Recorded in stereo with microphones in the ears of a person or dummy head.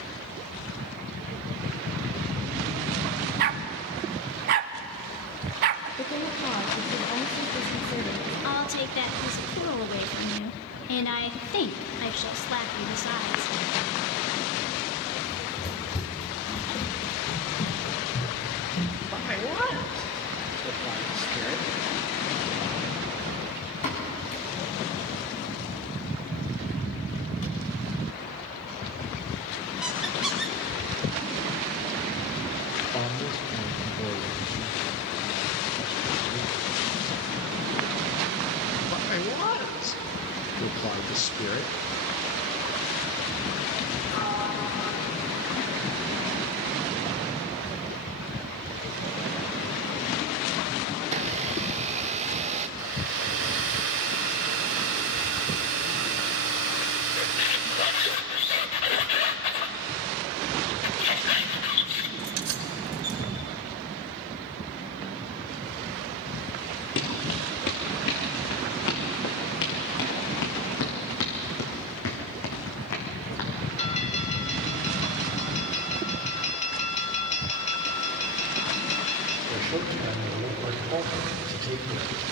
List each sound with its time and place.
3.4 s a dog barking: 45° right (ahead or behind), 0.9 m
6.0 s a woman speaking: 25° left (ahead or behind), 1.6 m
8.4 s a woman speaking: 60° left (ahead or behind), 1.1 m
15.2 s running footsteps: 20° left (ahead or behind), 3.5 m; by 19.0 s 60° left (ahead or behind), 4 m
19.1 s a man speaking: 5° left (ahead or behind), 1.9 m
23.8 s a pop: 35° left (ahead or behind), 4 m
29.8 s a squeak: centre (ahead or behind), 0.7 m
32.9 s a man speaking: 20° left (ahead or behind), 2 m
38.9 s a man speaking: 35° left (ahead or behind), 1.3 m
44.1 s a sliding door: 55° left (ahead or behind), 3.5 m
51.0 s a blender: 35° right (ahead or behind), 0.6 m
52.8 s a hair dryer: 65° right (ahead or behind), 1.8 m
57.2 s a squeak: 35° left (ahead or behind), 1.1 m
62.2 s keys jangling: 85° right, 3.5 m
67.0 s running footsteps: 50° left (ahead or behind), 5.5 m; by 73.5 s 75° left (ahead or behind), 5.5 m
73.8 s a bell: 30° left (ahead or behind), 1.1 m
79.5 s a man speaking: 25° right (ahead or behind), 3 m